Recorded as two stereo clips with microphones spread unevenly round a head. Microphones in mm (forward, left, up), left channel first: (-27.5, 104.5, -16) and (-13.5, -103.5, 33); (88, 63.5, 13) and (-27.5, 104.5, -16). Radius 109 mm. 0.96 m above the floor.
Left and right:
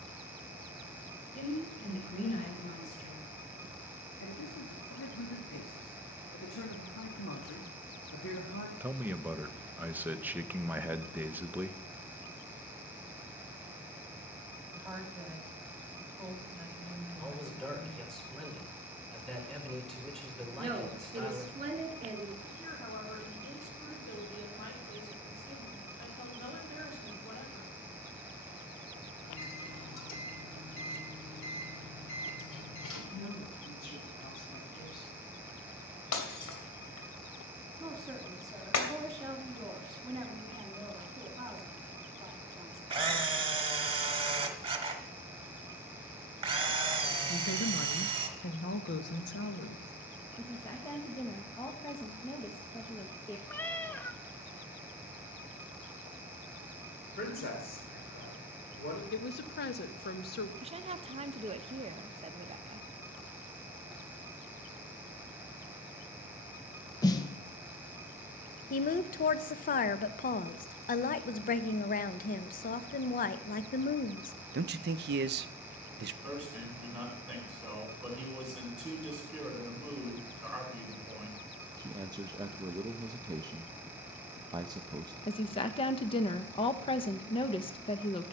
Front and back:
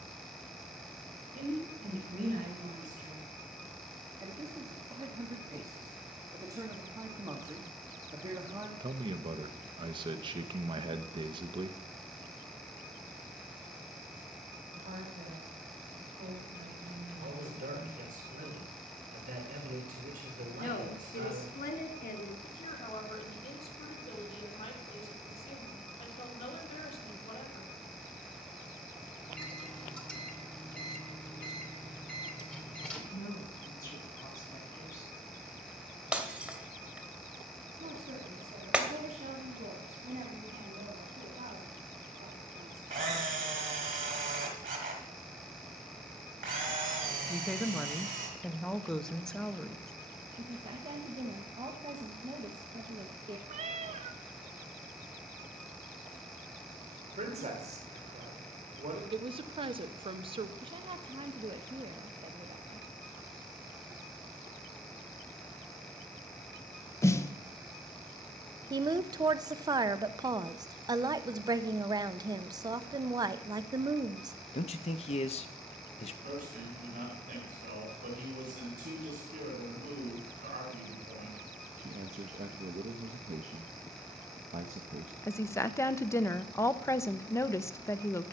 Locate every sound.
1.3 s a woman speaking: 150° left, 5 m
4.2 s a man speaking: 105° left, 1.8 m
8.8 s a man speaking: 175° right, 0.7 m
14.7 s a woman speaking: 170° right, 2.5 m
17.2 s a man speaking: straight behind, 3.5 m
20.6 s a woman speaking: 25° right, 1.9 m
22.4 s a woman speaking: 20° left, 3.5 m
29.2 s a microwave: 65° left, 2.5 m
33.1 s a woman speaking: 40° left, 8.5 m
36.1 s breaking glass: 75° left, 2.5 m
37.8 s a woman speaking: 160° right, 2.5 m
42.9 s a camera shutter: 145° right, 1.6 m
47.3 s a woman speaking: 70° left, 1.1 m
50.4 s a woman speaking: 150° left, 1.2 m
53.5 s a cat meowing: 175° right, 0.6 m
57.2 s a man speaking: 135° left, 3.5 m
59.1 s a woman speaking: 125° left, 1.0 m
60.6 s a woman speaking: 155° right, 0.7 m
67.0 s a snare drum: 55° left, 0.5 m
68.7 s a woman speaking: 120° left, 0.7 m
74.5 s a man speaking: 55° right, 0.5 m
76.2 s a man speaking: 170° right, 3.5 m
81.8 s a man speaking: 160° right, 0.5 m
85.2 s a woman speaking: 55° left, 0.8 m